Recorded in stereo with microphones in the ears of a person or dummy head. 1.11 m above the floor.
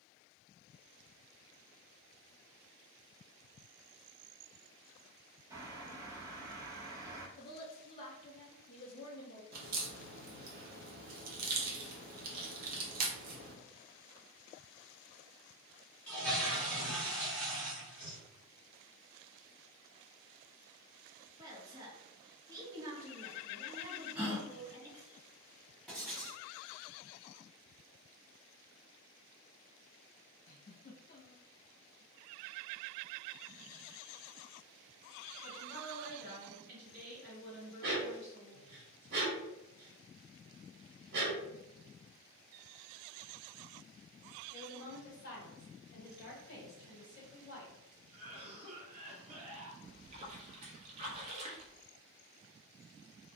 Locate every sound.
5.5 s a bird: 15° right (ahead or behind), 0.6 m
7.4 s a woman speaking: 25° left (ahead or behind), 0.6 m
9.5 s a crack: 40° right (ahead or behind), 0.6 m
16.1 s a toilet flushing: 5° left (ahead or behind), 1.1 m
21.4 s a woman speaking: 20° right (ahead or behind), 0.9 m
24.2 s a gasp: 10° right (ahead or behind), 0.9 m
25.9 s writing: centre (ahead or behind), 1.5 m
30.5 s a giggle: 50° left (ahead or behind), 0.6 m
35.4 s a woman speaking: 65° right (ahead or behind), 1.3 m
37.8 s a dog barking: 55° right (ahead or behind), 1.1 m
44.5 s a woman speaking: 65° left (ahead or behind), 0.9 m
48.1 s a cough: 40° right (ahead or behind), 0.9 m
49.8 s a splash: 35° right (ahead or behind), 0.7 m